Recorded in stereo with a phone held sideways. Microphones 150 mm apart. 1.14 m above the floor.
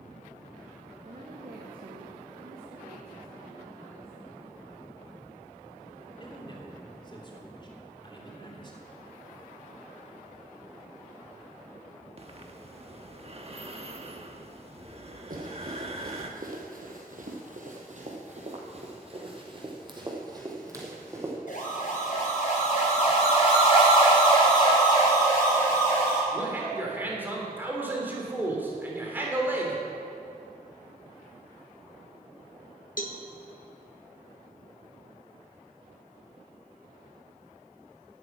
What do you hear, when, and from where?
1.0 s a woman speaking: 60° right (ahead or behind), 1.3 m; by 4.2 s 85° right, 3 m
6.2 s a man speaking: 35° left (ahead or behind), 2.5 m
12.2 s breathing: 45° right (ahead or behind), 1.1 m
15.3 s running footsteps: 70° right (ahead or behind), 3 m; by 21.4 s 15° right (ahead or behind), 3.5 m
21.5 s a siren: 60° left (ahead or behind), 5.5 m; by 26.2 s 15° left (ahead or behind), 6.5 m
26.3 s a man speaking: 15° right (ahead or behind), 3.5 m
33.0 s a cowbell: 65° left (ahead or behind), 1.1 m